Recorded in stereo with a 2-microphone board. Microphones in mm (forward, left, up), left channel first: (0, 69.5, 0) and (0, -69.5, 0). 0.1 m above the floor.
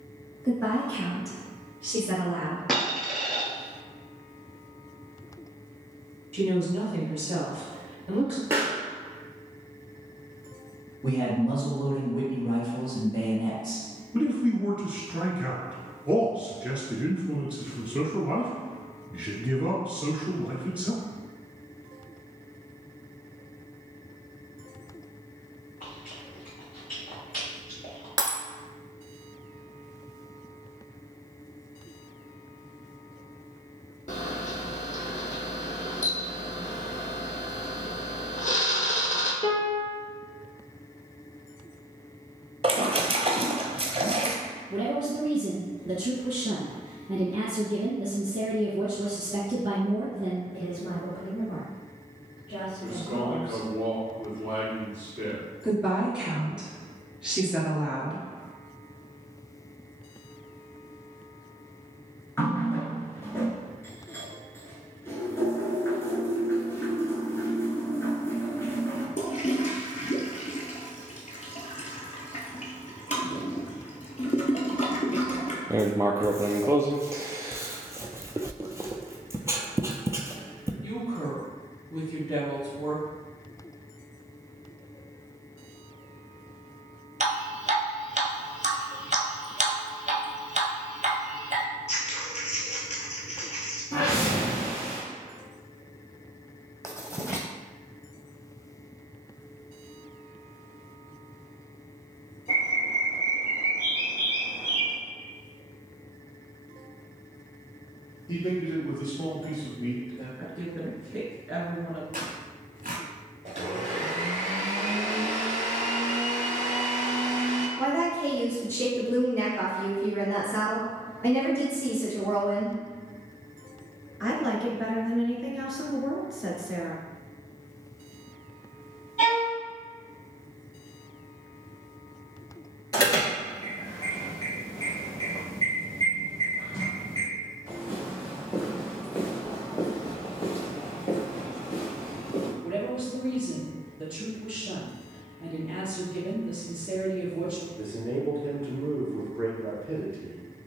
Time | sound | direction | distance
0.4 | a woman speaking | 20° left (ahead or behind) | 1.4 m
2.7 | a dropped coin | centre (ahead or behind) | 1.1 m
6.3 | a woman speaking | 45° right (ahead or behind) | 1.8 m
8.5 | a pop | 15° right (ahead or behind) | 0.8 m
11.0 | a man speaking | 30° left (ahead or behind) | 1.6 m
14.1 | a man speaking | 10° right (ahead or behind) | 1.1 m
25.8 | chewing | 75° left (ahead or behind) | 1.6 m
28.2 | breaking glass | 25° right (ahead or behind) | 0.6 m
34.1 | a camera shutter | 65° left (ahead or behind) | 0.7 m
39.4 | a piano | 40° left (ahead or behind) | 0.6 m
42.6 | a splash | 45° right (ahead or behind) | 0.6 m
44.7 | a woman speaking | 30° right (ahead or behind) | 1.6 m
50.5 | a woman speaking | 35° left (ahead or behind) | 2.0 m
52.8 | a man speaking | 20° right (ahead or behind) | 1.9 m
55.6 | a woman speaking | 5° right (ahead or behind) | 1.4 m
62.4 | a running tap | 20° left (ahead or behind) | 0.8 m
69.2 | a toilet flushing | 55° left (ahead or behind) | 0.6 m
75.7 | writing | 20° right (ahead or behind) | 0.5 m
80.8 | a woman speaking | 30° left (ahead or behind) | 1.4 m
87.2 | dripping | 60° right (ahead or behind) | 0.9 m
91.9 | scissors | 55° left (ahead or behind) | 1.0 m
93.9 | a whoosh | 25° left (ahead or behind) | 1.9 m
96.8 | writing | 20° left (ahead or behind) | 0.7 m
102.5 | a bird | 50° left (ahead or behind) | 1.2 m
108.3 | a man speaking | 35° left (ahead or behind) | 1.8 m
110.4 | a woman speaking | 10° right (ahead or behind) | 1.5 m
112.1 | tearing paper | 80° right | 1.3 m
113.5 | a blender | 50° right (ahead or behind) | 1.8 m
117.8 | a woman speaking | 15° left (ahead or behind) | 2.0 m
124.2 | a woman speaking | centre (ahead or behind) | 1.1 m
129.2 | a violin | 65° left (ahead or behind) | 1.0 m
132.9 | an alarm | 25° left (ahead or behind) | 1.8 m
137.7 | footsteps | 15° right (ahead or behind) | 1.8 m
142.6 | a woman speaking | 10° right (ahead or behind) | 1.7 m
147.8 | a man speaking | 15° right (ahead or behind) | 1.5 m